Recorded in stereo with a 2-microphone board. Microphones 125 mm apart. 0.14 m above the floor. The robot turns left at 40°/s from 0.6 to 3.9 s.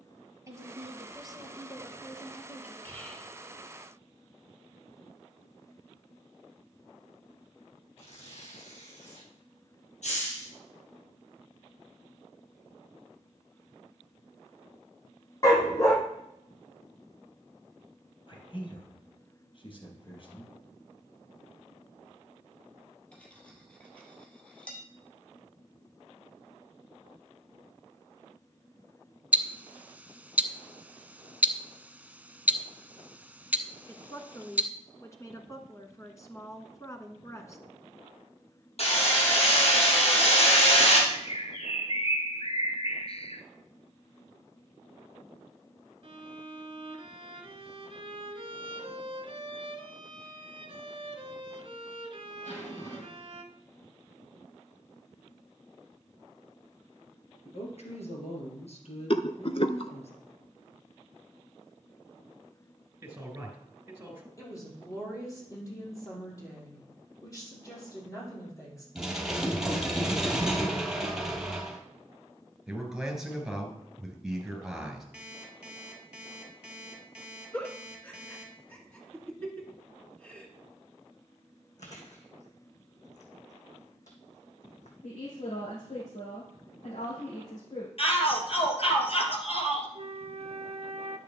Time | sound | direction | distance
0.5 | a woman speaking | 155° right | 2.5 m
2.9 | whispering | 15° left (ahead or behind) | 1.7 m
8.0 | tearing paper | 65° left (ahead or behind) | 4 m
10.0 | a hiss | 70° left (ahead or behind) | 3.5 m
15.4 | a dog barking | 25° left (ahead or behind) | 2 m
18.3 | a man speaking | 45° left (ahead or behind) | 3 m
23.1 | cutlery clinking | 10° left (ahead or behind) | 1.9 m
29.3 | ticking | 15° right (ahead or behind) | 0.5 m
33.9 | a woman speaking | 25° left (ahead or behind) | 1.3 m
38.8 | hammering | 55° left (ahead or behind) | 4 m
41.1 | a bird | 55° left (ahead or behind) | 1.1 m
46.0 | a violin | 45° right (ahead or behind) | 1.0 m
52.4 | a zipper | 65° left (ahead or behind) | 5.5 m
57.5 | a woman speaking | 60° left (ahead or behind) | 3 m
59.1 | a rattle | 50° left (ahead or behind) | 0.6 m
63.0 | a man speaking | 20° right (ahead or behind) | 2 m
64.4 | a woman speaking | 25° left (ahead or behind) | 5.5 m
69.0 | dishes clattering | 5° right (ahead or behind) | 2.5 m
72.7 | a man speaking | 5° right (ahead or behind) | 2.5 m
75.1 | an alarm clock | 10° right (ahead or behind) | 2 m
77.5 | a giggle | 15° left (ahead or behind) | 2 m
81.8 | chewing | 70° left (ahead or behind) | 2.5 m
85.0 | a woman speaking | 70° left (ahead or behind) | 4.5 m
88.0 | a shout | 50° left (ahead or behind) | 2.5 m
90.0 | a flute | 50° right (ahead or behind) | 0.6 m